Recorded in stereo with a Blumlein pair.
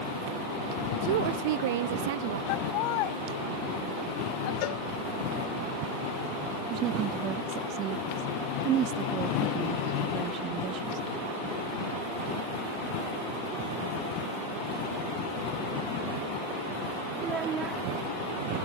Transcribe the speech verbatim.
Two or three grains of sentinel. There's nothing to hurt except seeds. And these still go with me for flourishing delicious.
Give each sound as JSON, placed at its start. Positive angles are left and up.
{"t": 1.0, "sound": "a woman speaking", "azimuth_deg": -55}
{"t": 2.5, "sound": "laughter", "azimuth_deg": 45}
{"t": 4.6, "sound": "a cowbell", "azimuth_deg": 45}
{"t": 6.7, "sound": "a woman speaking", "azimuth_deg": -30}
{"t": 17.2, "sound": "a child speaking", "azimuth_deg": -25}